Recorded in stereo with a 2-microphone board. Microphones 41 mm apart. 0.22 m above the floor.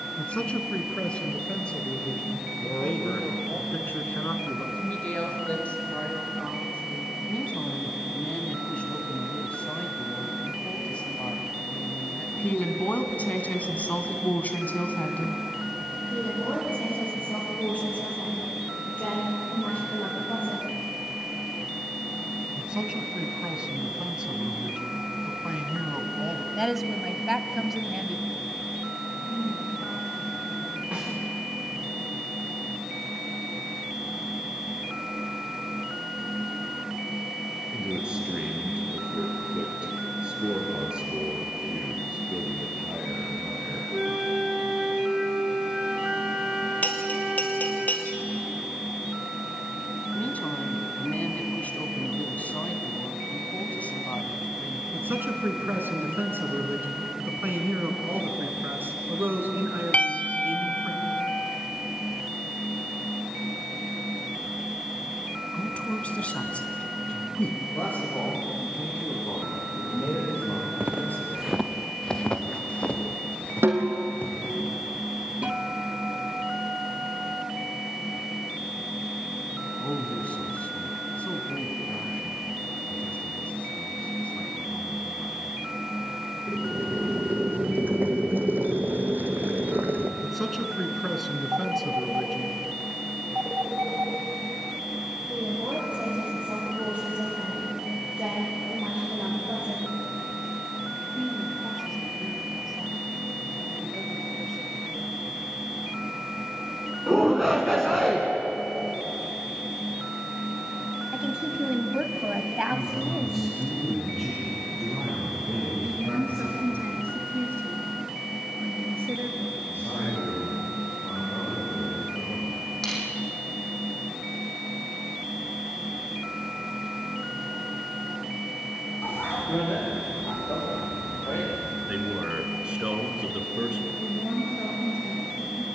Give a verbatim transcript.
With such a free press in defense of the edition, moreover, all pictures cannot be left. Miguel flips Cardinal Thomas. Meantime, the man had pushed open a little side door and pulled his cart. Peeling boiled potatoes in salted water until tender. Peeling boiled potatoes in salted water until tender. Drain and mash with a lump of butter. With such a free press in defense of religion, the pioneer of all the... That is where my fact comes in handy. Into its stream, the foot clicked, score upon score of cubes, building it higher and higher. Meantime, the man had pushed open a little side door and called to somebody to bring. With such a free press in defense of religion, the pioneer of all the free press arose in Ireland in printing. Go towards the sunset. Last of all, he came to a farm with made up his mind to visit it. Oh, you're so sweet, so old-fashioned, protested Missus Phelps, slightly rolling her eye. With such a free press in defense of religion. Peeling boiled potatoes in salted water until tender. Drain and mash with a lump of butter. Peeling crushes and burning outside, and over the course of the day. I can keep you in work for a thousand years. If one so content to please you, when considered They were stones of the first.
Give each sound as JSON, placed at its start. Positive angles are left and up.
{"t": 0.2, "sound": "a man speaking", "side_deg": 30, "distance_m": 1.7}
{"t": 2.6, "sound": "a man speaking", "side_deg": 60, "distance_m": 2.5}
{"t": 4.8, "sound": "a woman speaking", "side_deg": 30, "distance_m": 4.0}
{"t": 7.3, "sound": "a woman speaking", "side_deg": 30, "distance_m": 1.7}
{"t": 12.4, "sound": "a woman speaking", "side_deg": 45, "distance_m": 1.9}
{"t": 16.1, "sound": "a woman speaking", "side_deg": 40, "distance_m": 7.0}
{"t": 22.6, "sound": "a man speaking", "side_deg": -25, "distance_m": 1.9}
{"t": 26.6, "sound": "a woman speaking", "side_deg": -5, "distance_m": 1.1}
{"t": 29.1, "sound": "a woman speaking", "side_deg": 80, "distance_m": 8.5}
{"t": 30.9, "sound": "a snare drum", "side_deg": -25, "distance_m": 8.0}
{"t": 37.7, "sound": "a man speaking", "side_deg": -25, "distance_m": 3.5}
{"t": 43.9, "sound": "a flute", "side_deg": -20, "distance_m": 7.5}
{"t": 46.8, "sound": "a bell", "side_deg": 45, "distance_m": 2.5}
{"t": 50.1, "sound": "a woman speaking", "side_deg": 40, "distance_m": 2.0}
{"t": 54.9, "sound": "a man speaking", "side_deg": -60, "distance_m": 3.0}
{"t": 59.9, "sound": "a piano", "side_deg": 35, "distance_m": 0.9}
{"t": 65.5, "sound": "a woman speaking", "side_deg": 30, "distance_m": 2.5}
{"t": 67.7, "sound": "a man speaking", "side_deg": 45, "distance_m": 8.5}
{"t": 70.8, "sound": "footsteps", "side_deg": -45, "distance_m": 1.3}
{"t": 73.6, "sound": "a snare drum", "side_deg": -75, "distance_m": 3.0}
{"t": 75.4, "sound": "a guitar", "side_deg": -30, "distance_m": 2.0}
{"t": 79.8, "sound": "a man speaking", "side_deg": 35, "distance_m": 1.7}
{"t": 86.5, "sound": "boiling", "side_deg": -55, "distance_m": 2.0}
{"t": 90.2, "sound": "a man speaking", "side_deg": 0, "distance_m": 2.0}
{"t": 91.5, "sound": "a phone ringing", "side_deg": -45, "distance_m": 5.5}
{"t": 95.2, "sound": "a woman speaking", "side_deg": -30, "distance_m": 7.0}
{"t": 101.0, "sound": "a woman speaking", "side_deg": 0, "distance_m": 4.0}
{"t": 107.1, "sound": "a shout", "side_deg": 0, "distance_m": 2.0}
{"t": 111.1, "sound": "a woman speaking", "side_deg": -20, "distance_m": 1.4}
{"t": 112.7, "sound": "a man speaking", "side_deg": -5, "distance_m": 7.0}
{"t": 115.8, "sound": "a woman speaking", "side_deg": -70, "distance_m": 4.0}
{"t": 119.7, "sound": "a man speaking", "side_deg": 70, "distance_m": 10.0}
{"t": 122.8, "sound": "crushing", "side_deg": 15, "distance_m": 6.5}
{"t": 129.0, "sound": "a bicycle bell", "side_deg": 70, "distance_m": 6.0}
{"t": 131.9, "sound": "a man speaking", "side_deg": -25, "distance_m": 3.0}
{"t": 134.0, "sound": "a woman speaking", "side_deg": 70, "distance_m": 3.5}